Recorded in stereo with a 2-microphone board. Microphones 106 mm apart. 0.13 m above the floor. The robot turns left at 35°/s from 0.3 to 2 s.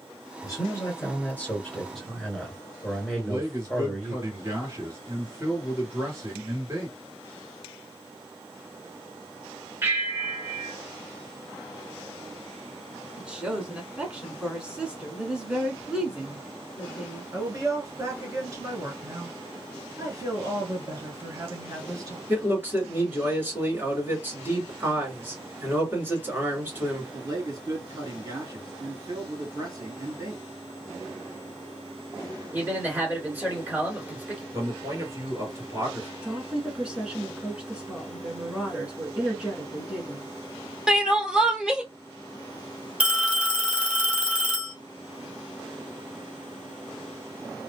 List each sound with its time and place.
0.4 s a man speaking: 60° left, 1.9 m; by 4.2 s 5° left, 1.9 m
3.1 s a man speaking: 25° right (ahead or behind), 2 m
9.8 s a bell: 20° right (ahead or behind), 1.1 m
13.2 s a woman speaking: 10° right (ahead or behind), 1.2 m
17.3 s a woman speaking: 30° right (ahead or behind), 1.6 m
22.3 s a man speaking: 20° right (ahead or behind), 2 m
27.1 s a man speaking: 35° right (ahead or behind), 2.0 m
32.5 s a man speaking: 15° right (ahead or behind), 1.9 m
34.5 s a man speaking: 30° right (ahead or behind), 2 m
36.2 s a woman speaking: 10° right (ahead or behind), 1.7 m
40.9 s crying: 5° right (ahead or behind), 0.9 m
43.0 s a phone ringing: 10° right (ahead or behind), 1.6 m